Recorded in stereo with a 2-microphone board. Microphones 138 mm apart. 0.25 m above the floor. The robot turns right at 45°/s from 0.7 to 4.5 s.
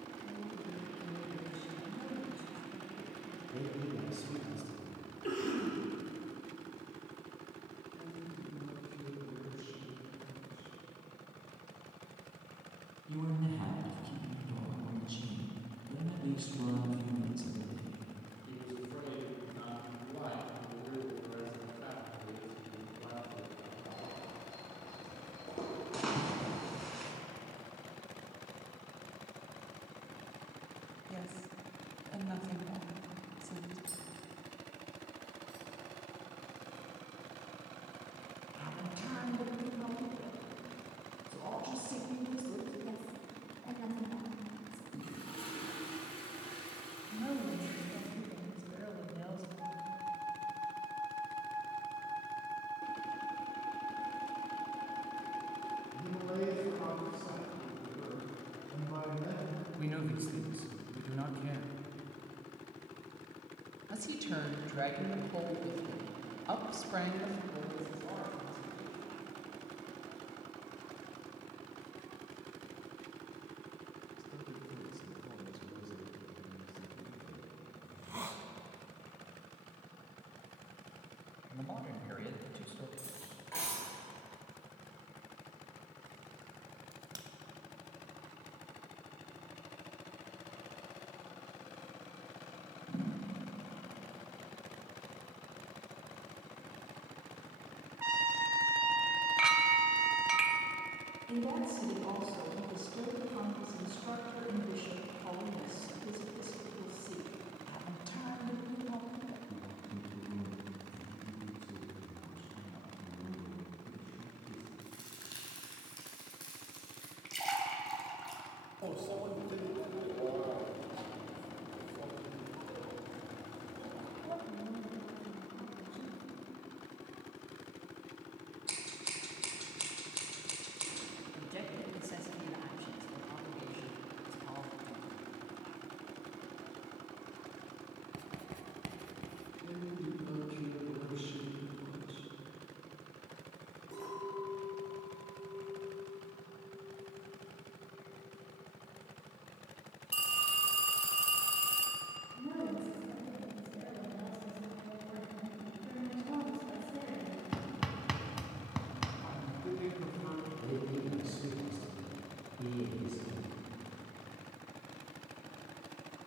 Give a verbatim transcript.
You are in the habit of keeping the door on the chain, then at least for a few minutes of the day. He was afraid not to light the real resident faculty to the platform. Yes, and nothing more, please. I'm trying to be healthy, so I'll just sit in this room. And nothing more. No one should be keeping his barely nails on. Himalayas are on the side of the earth, and by then we know these things. We do not care. As he turned, dragging the pole with him, up sprang the floor with his arms. In the modern period, two stories. In that city also, he bestowed upon his instructor and bishop Paulinus his episcopal see. I'm tired of you all. Oh, someone did it. Wow. Objective necessity of actions for obligation is called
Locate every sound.
0.2 s a woman speaking: 80° left, 3.5 m; by 2.5 s 160° left, 3.5 m
1.8 s a woman speaking: 115° right, 1.8 m; by 3.4 s 45° right, 1.8 m
3.5 s a man speaking: 125° right, 2 m; by 5.1 s 85° right, 2 m
5.2 s a cough: 75° left (ahead or behind), 4 m
8.0 s a woman speaking: 25° right (ahead or behind), 1.6 m
13.1 s a man speaking: 35° right (ahead or behind), 2.5 m
18.5 s a man speaking: 30° left (ahead or behind), 3.5 m
23.9 s keys jangling: 75° left (ahead or behind), 3.5 m
25.9 s a splash: centre (ahead or behind), 2 m
31.1 s a woman speaking: centre (ahead or behind), 1.0 m
33.9 s tapping: 35° right (ahead or behind), 2.5 m
38.6 s a woman speaking: 10° right (ahead or behind), 2.5 m
42.8 s a woman speaking: 25° left (ahead or behind), 1.7 m
44.9 s a toilet flushing: 45° left (ahead or behind), 2 m
47.1 s a woman speaking: 5° right (ahead or behind), 1.4 m
49.6 s a flute: 20° right (ahead or behind), 1.0 m
55.9 s a man speaking: 30° left (ahead or behind), 2 m
59.8 s a man speaking: 10° right (ahead or behind), 1.1 m
63.9 s a woman speaking: 25° right (ahead or behind), 1.0 m
67.5 s a man speaking: 30° right (ahead or behind), 1.4 m
74.2 s a man speaking: 30° right (ahead or behind), 1.2 m
77.8 s a hiss: 20° right (ahead or behind), 0.7 m
81.5 s a man speaking: 15° left (ahead or behind), 1.0 m
83.0 s cutlery clinking: 20° left (ahead or behind), 2.5 m
86.9 s a crack: 30° right (ahead or behind), 0.9 m
92.9 s a thud: 40° left (ahead or behind), 4 m
98.0 s a trumpet: 20° right (ahead or behind), 1.0 m
99.4 s a clink: 5° right (ahead or behind), 0.7 m
101.3 s a woman speaking: 40° right (ahead or behind), 2.5 m
107.7 s a woman speaking: 40° left (ahead or behind), 1.2 m
109.5 s a man speaking: 15° left (ahead or behind), 1.8 m
114.8 s a crack: 35° left (ahead or behind), 2.0 m
117.2 s a splash: 5° left (ahead or behind), 1.6 m
118.8 s a microwave: 35° right (ahead or behind), 1.0 m
124.5 s a woman speaking: 55° left (ahead or behind), 1.7 m
128.7 s scissors: 10° right (ahead or behind), 2 m
131.2 s a man speaking: 20° right (ahead or behind), 1.5 m
138.1 s writing: 65° right (ahead or behind), 0.5 m
139.6 s a woman speaking: 50° right (ahead or behind), 2 m
143.9 s a clink: 65° left (ahead or behind), 3.5 m
150.1 s a phone ringing: 50° left (ahead or behind), 1.4 m
152.3 s a woman speaking: 10° right (ahead or behind), 3.5 m
157.5 s hammering: 5° right (ahead or behind), 0.8 m
159.2 s a man speaking: 20° left (ahead or behind), 2.5 m
160.6 s a man speaking: 45° right (ahead or behind), 4.5 m